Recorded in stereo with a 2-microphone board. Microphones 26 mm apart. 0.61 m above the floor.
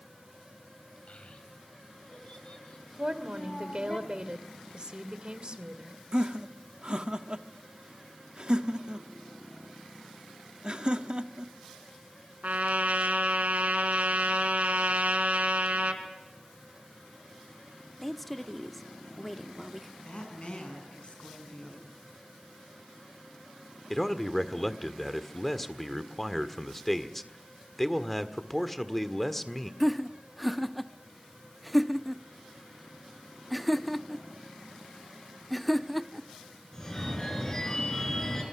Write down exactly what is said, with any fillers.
Toward morning, the gale abated. The sea became smoother. They had stood at ease, waiting while we could... That man, exclaimed the other. It ought to be recollected that if less will be required from the states, they will have proportionably less meat.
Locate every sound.
1.1 s a child speaking: 65° left (ahead or behind), 2.5 m; by 4.0 s 40° left (ahead or behind), 3.5 m
3.0 s a woman speaking: 40° right (ahead or behind), 2 m
6.1 s laughter: 40° right (ahead or behind), 1.1 m
12.4 s a trumpet: 85° right, 3 m
18.0 s a woman speaking: 5° left (ahead or behind), 1.0 m
20.0 s a woman speaking: 55° left (ahead or behind), 7 m
23.9 s a man speaking: 15° left (ahead or behind), 1.4 m
29.8 s laughter: centre (ahead or behind), 0.7 m
36.7 s a phone ringing: 25° left (ahead or behind), 6 m